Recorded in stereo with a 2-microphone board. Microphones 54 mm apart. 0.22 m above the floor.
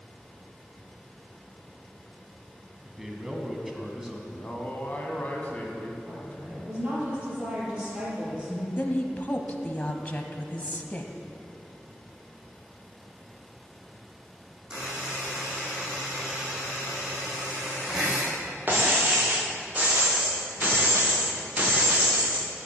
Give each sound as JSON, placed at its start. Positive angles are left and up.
{"t": 2.9, "sound": "a man speaking", "side_deg": -5, "distance_m": 1.9}
{"t": 4.3, "sound": "a man speaking", "side_deg": 30, "distance_m": 1.9}
{"t": 6.1, "sound": "a woman speaking", "side_deg": -20, "distance_m": 5.0}
{"t": 8.8, "sound": "a woman speaking", "side_deg": 30, "distance_m": 1.1}
{"t": 14.7, "sound": "a buzzer", "side_deg": -10, "distance_m": 4.5}
{"t": 18.7, "sound": "breaking glass", "side_deg": -30, "distance_m": 3.0}